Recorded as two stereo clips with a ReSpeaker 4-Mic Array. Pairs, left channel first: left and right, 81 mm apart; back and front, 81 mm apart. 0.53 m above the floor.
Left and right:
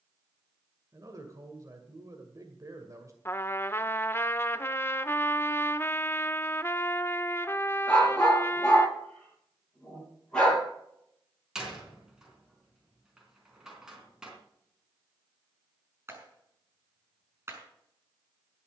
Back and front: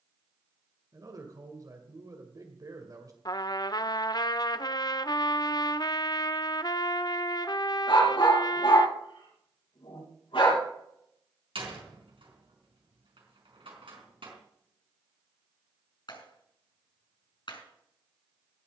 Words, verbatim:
In other combs, I flew with a big bear that was...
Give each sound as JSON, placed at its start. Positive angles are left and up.
{"t": 0.9, "sound": "a man speaking", "azimuth_deg": -40, "distance_m": 2.0}
{"t": 3.2, "sound": "a trumpet", "azimuth_deg": 150, "distance_m": 0.6}
{"t": 7.9, "sound": "a dog barking", "azimuth_deg": 165, "distance_m": 4.5}
{"t": 11.6, "sound": "a door slam", "azimuth_deg": -10, "distance_m": 3.5}
{"t": 16.1, "sound": "a clap", "azimuth_deg": -150, "distance_m": 5.5}